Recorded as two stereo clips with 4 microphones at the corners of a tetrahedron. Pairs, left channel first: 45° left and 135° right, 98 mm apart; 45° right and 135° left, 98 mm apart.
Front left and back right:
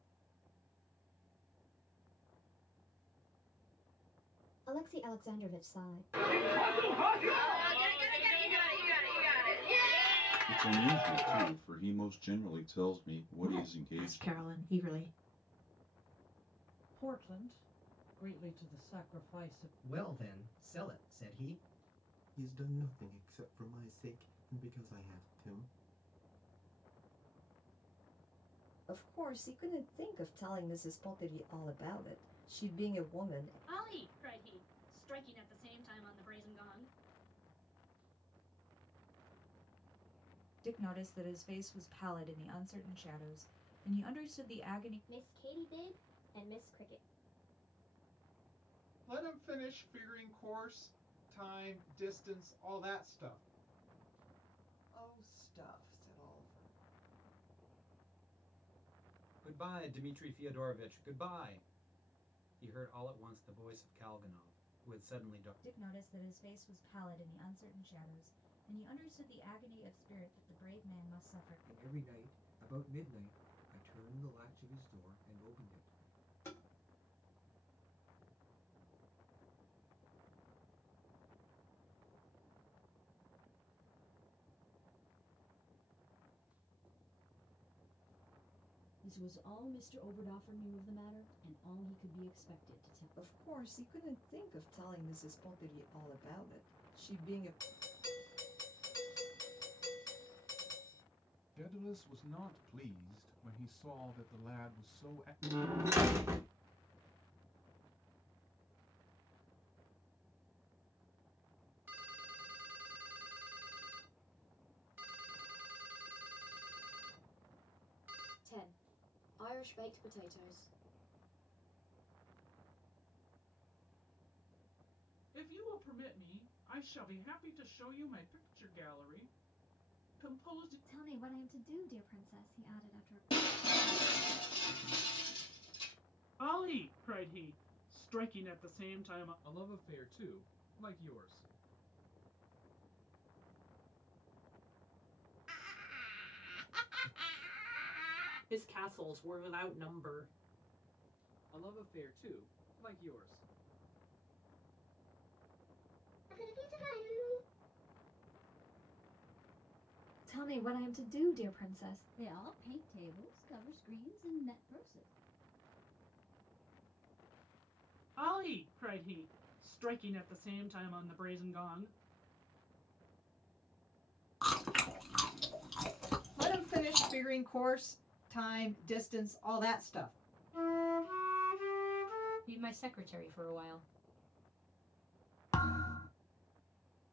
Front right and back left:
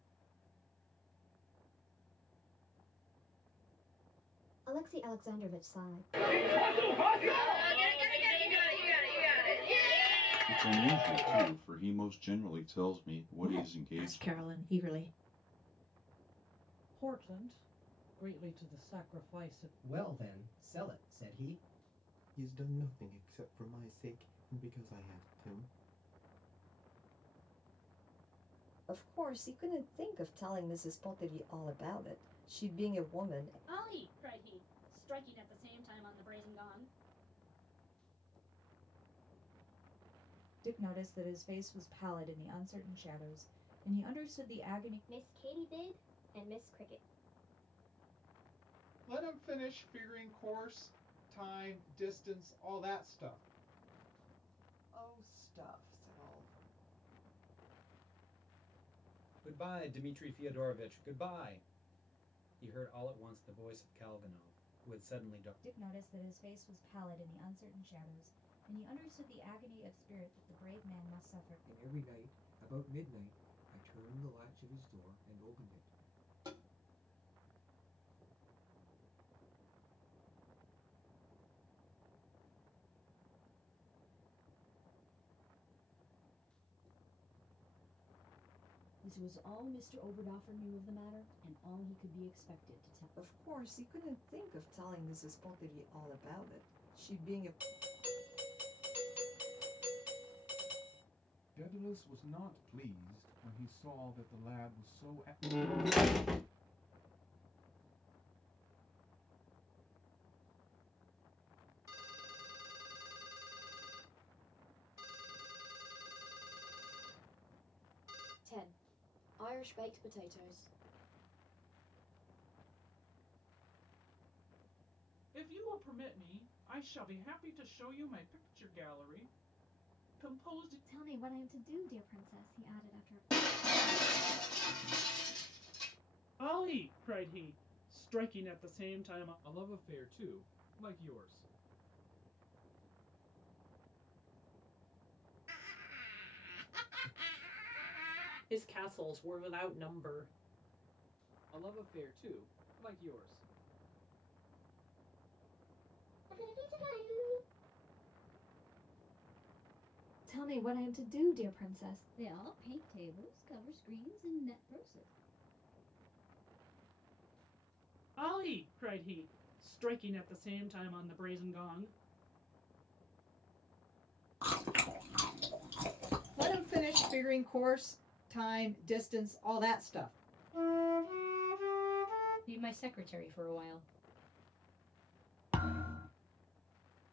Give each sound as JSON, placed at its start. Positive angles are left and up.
{"t": 4.7, "sound": "a woman speaking", "azimuth_deg": 60, "distance_m": 2.5}
{"t": 6.1, "sound": "a shout", "azimuth_deg": -140, "distance_m": 1.5}
{"t": 10.5, "sound": "a man speaking", "azimuth_deg": 35, "distance_m": 1.8}
{"t": 13.4, "sound": "a woman speaking", "azimuth_deg": -150, "distance_m": 1.1}
{"t": 16.9, "sound": "a man speaking", "azimuth_deg": 60, "distance_m": 1.6}
{"t": 19.8, "sound": "a man speaking", "azimuth_deg": 115, "distance_m": 1.7}
{"t": 22.4, "sound": "a man speaking", "azimuth_deg": -170, "distance_m": 1.5}
{"t": 28.9, "sound": "a woman speaking", "azimuth_deg": 60, "distance_m": 2.5}
{"t": 33.7, "sound": "a woman speaking", "azimuth_deg": 120, "distance_m": 1.8}
{"t": 40.6, "sound": "a woman speaking", "azimuth_deg": 140, "distance_m": 1.3}
{"t": 45.1, "sound": "a woman speaking", "azimuth_deg": 60, "distance_m": 2.5}
{"t": 49.1, "sound": "a woman speaking", "azimuth_deg": -115, "distance_m": 1.4}
{"t": 54.9, "sound": "a woman speaking", "azimuth_deg": 75, "distance_m": 2.0}
{"t": 59.4, "sound": "a man speaking", "azimuth_deg": -105, "distance_m": 1.1}
{"t": 65.6, "sound": "a woman speaking", "azimuth_deg": 30, "distance_m": 1.6}
{"t": 71.7, "sound": "a man speaking", "azimuth_deg": 170, "distance_m": 2.0}
{"t": 76.5, "sound": "tapping", "azimuth_deg": 100, "distance_m": 1.2}
{"t": 89.0, "sound": "a woman speaking", "azimuth_deg": 35, "distance_m": 1.6}
{"t": 93.2, "sound": "a woman speaking", "azimuth_deg": 60, "distance_m": 1.7}
{"t": 97.6, "sound": "a doorbell", "azimuth_deg": 70, "distance_m": 3.0}
{"t": 101.6, "sound": "a man speaking", "azimuth_deg": -40, "distance_m": 1.1}
{"t": 105.4, "sound": "a door slam", "azimuth_deg": -135, "distance_m": 0.8}
{"t": 111.9, "sound": "a ringtone", "azimuth_deg": 165, "distance_m": 1.4}
{"t": 118.5, "sound": "a woman speaking", "azimuth_deg": 65, "distance_m": 2.5}
{"t": 125.3, "sound": "a woman speaking", "azimuth_deg": 50, "distance_m": 2.0}
{"t": 130.9, "sound": "a woman speaking", "azimuth_deg": 5, "distance_m": 1.2}
{"t": 133.3, "sound": "breaking glass", "azimuth_deg": 35, "distance_m": 1.9}
{"t": 136.4, "sound": "a woman speaking", "azimuth_deg": 20, "distance_m": 1.3}
{"t": 139.4, "sound": "a man speaking", "azimuth_deg": 25, "distance_m": 1.7}
{"t": 145.5, "sound": "laughter", "azimuth_deg": 145, "distance_m": 1.2}
{"t": 148.5, "sound": "a woman speaking", "azimuth_deg": -140, "distance_m": 1.4}
{"t": 151.5, "sound": "a man speaking", "azimuth_deg": 65, "distance_m": 2.0}
{"t": 156.3, "sound": "singing", "azimuth_deg": 125, "distance_m": 1.2}
{"t": 160.3, "sound": "a woman speaking", "azimuth_deg": 65, "distance_m": 2.0}
{"t": 162.2, "sound": "a woman speaking", "azimuth_deg": 10, "distance_m": 1.8}
{"t": 168.2, "sound": "a woman speaking", "azimuth_deg": -160, "distance_m": 1.1}
{"t": 174.4, "sound": "chewing", "azimuth_deg": 130, "distance_m": 1.1}
{"t": 176.4, "sound": "a woman speaking", "azimuth_deg": 80, "distance_m": 1.4}
{"t": 180.5, "sound": "a flute", "azimuth_deg": 170, "distance_m": 1.9}
{"t": 182.5, "sound": "a woman speaking", "azimuth_deg": -100, "distance_m": 1.1}
{"t": 185.5, "sound": "a thud", "azimuth_deg": 80, "distance_m": 0.6}